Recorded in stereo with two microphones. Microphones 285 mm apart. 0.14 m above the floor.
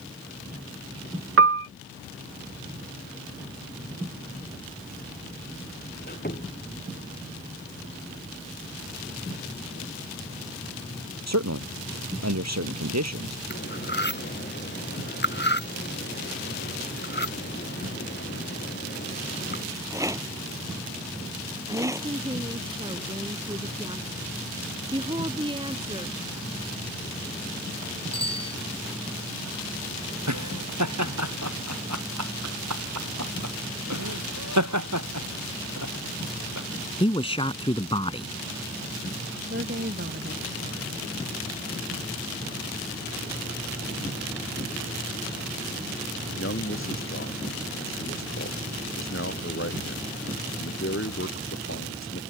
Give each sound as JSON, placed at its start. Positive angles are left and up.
{"t": 1.4, "sound": "a piano", "side_deg": -50}
{"t": 6.0, "sound": "a squeak", "side_deg": 35}
{"t": 11.3, "sound": "a man speaking", "side_deg": -70}
{"t": 13.5, "sound": "cutlery clinking", "side_deg": 40}
{"t": 19.9, "sound": "a rattle", "side_deg": -10}
{"t": 21.7, "sound": "a woman speaking", "side_deg": -20}
{"t": 28.1, "sound": "a bicycle bell", "side_deg": 20}
{"t": 30.3, "sound": "laughter", "side_deg": -80}
{"t": 37.0, "sound": "a man speaking", "side_deg": 20}
{"t": 39.4, "sound": "a woman speaking", "side_deg": -40}
{"t": 46.4, "sound": "a man speaking", "side_deg": 50}